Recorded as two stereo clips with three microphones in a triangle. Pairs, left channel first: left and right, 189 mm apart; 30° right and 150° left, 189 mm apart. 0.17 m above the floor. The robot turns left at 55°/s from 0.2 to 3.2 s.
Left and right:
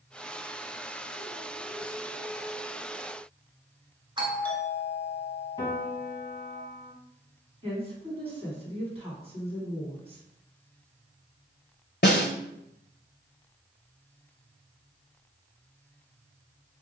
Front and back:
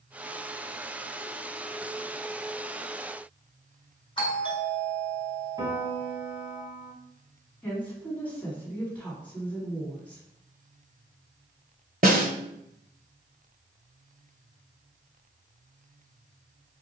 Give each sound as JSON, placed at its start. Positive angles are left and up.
{"t": 4.2, "sound": "a doorbell", "azimuth_deg": -55, "distance_m": 1.6}
{"t": 5.6, "sound": "a piano", "azimuth_deg": 110, "distance_m": 0.9}
{"t": 7.6, "sound": "a woman speaking", "azimuth_deg": -105, "distance_m": 1.7}
{"t": 12.0, "sound": "a snare drum", "azimuth_deg": 115, "distance_m": 0.6}